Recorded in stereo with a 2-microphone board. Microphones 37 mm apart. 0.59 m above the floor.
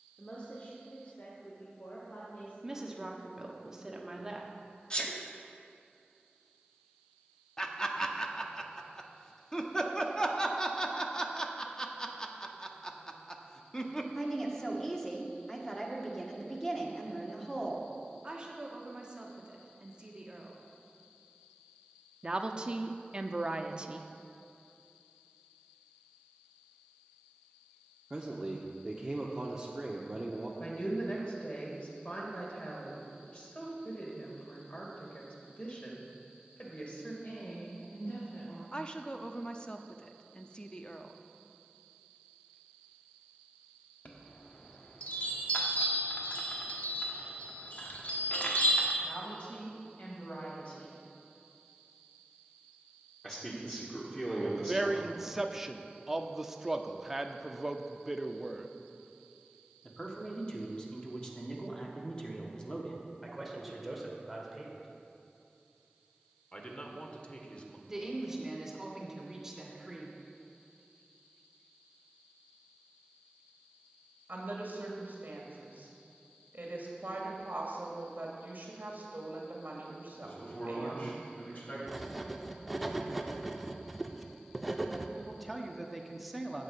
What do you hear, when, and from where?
0.2 s a woman speaking: 35° left (ahead or behind), 1.4 m; by 2.5 s 65° left (ahead or behind), 2.5 m
2.6 s a woman speaking: 15° right (ahead or behind), 1.2 m
4.9 s a sneeze: 25° left (ahead or behind), 1.4 m
7.6 s laughter: 15° left (ahead or behind), 0.9 m
14.2 s a woman speaking: 10° left (ahead or behind), 1.4 m
18.2 s a woman speaking: 30° right (ahead or behind), 1.3 m
22.2 s a woman speaking: 30° right (ahead or behind), 0.6 m
28.1 s a man speaking: 15° right (ahead or behind), 0.9 m
30.6 s a woman speaking: 35° left (ahead or behind), 2.5 m
37.2 s a woman speaking: 75° left (ahead or behind), 3.5 m
38.7 s a woman speaking: 20° left (ahead or behind), 0.6 m
44.0 s a chime: 40° left (ahead or behind), 1.4 m
49.0 s a woman speaking: 40° left (ahead or behind), 3.5 m
53.2 s a man speaking: 20° left (ahead or behind), 1.6 m
54.6 s a man speaking: 10° right (ahead or behind), 0.6 m
59.8 s a man speaking: 20° left (ahead or behind), 1.5 m
63.2 s a man speaking: centre (ahead or behind), 2.0 m
66.5 s a man speaking: 30° left (ahead or behind), 1.5 m
67.9 s a woman speaking: 15° right (ahead or behind), 2 m
74.3 s a woman speaking: 55° right (ahead or behind), 2 m
80.2 s a man speaking: 55° left (ahead or behind), 4 m
81.9 s writing: centre (ahead or behind), 0.7 m
85.2 s a man speaking: 5° right (ahead or behind), 0.9 m